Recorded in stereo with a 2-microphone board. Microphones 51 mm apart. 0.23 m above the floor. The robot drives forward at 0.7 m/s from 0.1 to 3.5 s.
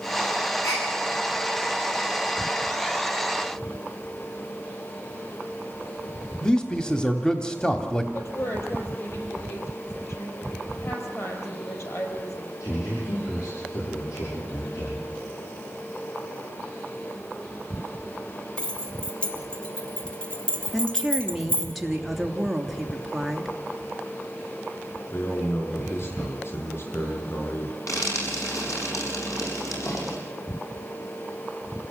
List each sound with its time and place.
0.6 s a gasp: 75° left (ahead or behind), 6.5 m; by 0.9 s 80° left, 6.5 m
6.4 s a man speaking: 15° left (ahead or behind), 1.4 m
8.1 s a woman speaking: 70° left (ahead or behind), 5 m
12.6 s a man speaking: 75° left (ahead or behind), 8.5 m
18.6 s keys jangling: 20° left (ahead or behind), 2.5 m
20.7 s a woman speaking: centre (ahead or behind), 3 m
25.1 s a man speaking: 55° left (ahead or behind), 7 m
27.9 s frying: 85° left, 8.5 m